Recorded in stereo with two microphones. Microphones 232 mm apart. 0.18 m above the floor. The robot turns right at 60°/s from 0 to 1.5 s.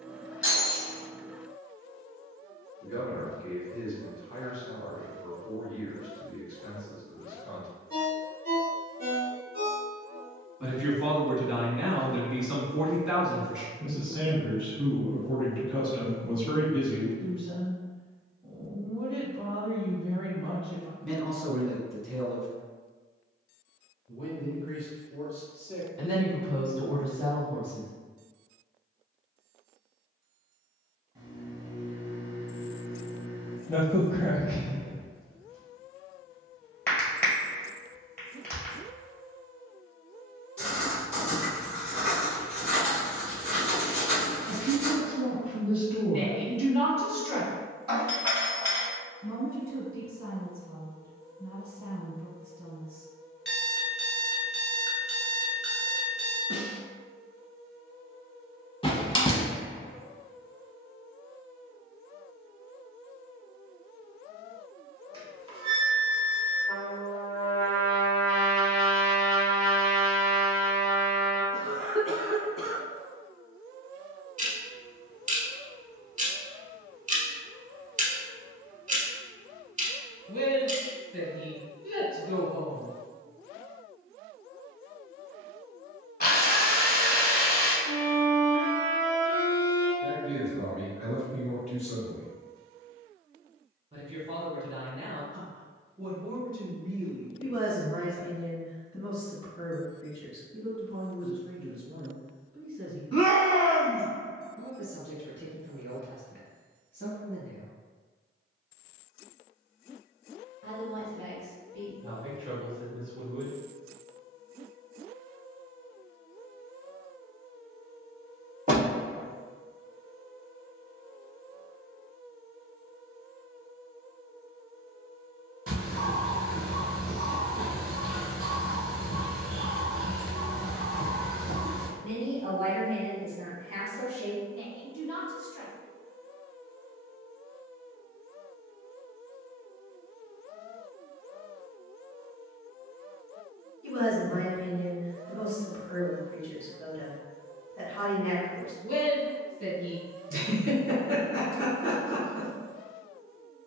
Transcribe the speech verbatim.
The governor gave his entire salary for four years to the expenses of this hunt. But if your father were to die now, there'd be some forty thousand for sure. Missus Sanders, who, according to custom, was very busy, Susan, would it bother you very much if I... Men also were in the, the tail of... The wind increased towards six. And then he proposed to order saddle horses. Knuckle crack. A few minutes walk from this door. Nay, do not distract. A moment or two of deep silence followed. Not a sound broke the stillness. Well, said he, let's go home. Bad news, Bobby. I left New York too suddenly. But if your father were to die now... Ah, what Warburton really... He was, in my opinion, the most superb of creatures. He looked upon you as a stranger this morning, but he says he... LAND! Some of his subjects were taken from the Old Testament, some from the New. I would like some eggs. Be I'll make trouble, said Miss Woodwood. Minnie, a wire maiden is not half so shaped. Nay, do not distract. He was, in my opinion, the most superb of creatures, though to that haughty neck of yours. Well, said he.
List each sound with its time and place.
0.4 s breaking glass: 65° left (ahead or behind), 1.1 m; by 0.9 s 85° left, 1.1 m
2.8 s a man speaking: 25° left (ahead or behind), 1.7 m
7.9 s a ringtone: 45° right (ahead or behind), 1.2 m
10.6 s a man speaking: 5° right (ahead or behind), 1.4 m
13.8 s a man speaking: 20° right (ahead or behind), 1.6 m
17.2 s a woman speaking: 20° left (ahead or behind), 1.1 m
21.0 s a man speaking: centre (ahead or behind), 1.3 m
24.1 s a man speaking: 30° left (ahead or behind), 1.4 m
26.0 s a woman speaking: 20° right (ahead or behind), 1.9 m
31.1 s a microwave: 15° right (ahead or behind), 0.8 m
33.7 s a crack: 5° left (ahead or behind), 1.7 m
40.6 s writing: 5° left (ahead or behind), 1.9 m
44.5 s a woman speaking: 5° right (ahead or behind), 1.9 m
46.0 s a woman speaking: centre (ahead or behind), 2.0 m
47.9 s a doorbell: 20° right (ahead or behind), 2.0 m
49.2 s a woman speaking: 15° right (ahead or behind), 1.7 m
53.5 s an alarm clock: 60° left (ahead or behind), 1.3 m
56.5 s a snare drum: 10° right (ahead or behind), 1.8 m
58.8 s a door slam: 25° left (ahead or behind), 0.7 m
65.1 s a flute: 25° right (ahead or behind), 0.9 m
66.7 s a trumpet: 5° left (ahead or behind), 1.9 m
71.5 s a cough: centre (ahead or behind), 1.4 m
74.4 s ticking: 30° right (ahead or behind), 0.6 m
80.3 s a woman speaking: 40° left (ahead or behind), 1.7 m
86.2 s a drill: 40° left (ahead or behind), 0.7 m
87.8 s a violin: 10° left (ahead or behind), 1.0 m
90.0 s a man speaking: 30° left (ahead or behind), 1.9 m
93.9 s a man speaking: 25° right (ahead or behind), 1.1 m
95.3 s a woman speaking: 35° right (ahead or behind), 1.9 m
97.4 s a woman speaking: 20° left (ahead or behind), 1.1 m
100.5 s a man speaking: 30° right (ahead or behind), 1.8 m
103.1 s a shout: 25° left (ahead or behind), 1.7 m
104.6 s a man speaking: 35° right (ahead or behind), 1.3 m
110.6 s a woman speaking: 30° right (ahead or behind), 1.9 m
112.0 s a man speaking: 25° right (ahead or behind), 1.7 m
118.7 s a door slam: 35° right (ahead or behind), 0.9 m
125.7 s a bird: 80° right, 1.0 m
132.0 s a woman speaking: 25° right (ahead or behind), 1.3 m
134.5 s a woman speaking: 10° left (ahead or behind), 1.7 m
143.8 s a woman speaking: 10° left (ahead or behind), 1.9 m
148.8 s a woman speaking: 35° right (ahead or behind), 1.2 m
150.3 s a giggle: 40° right (ahead or behind), 1.6 m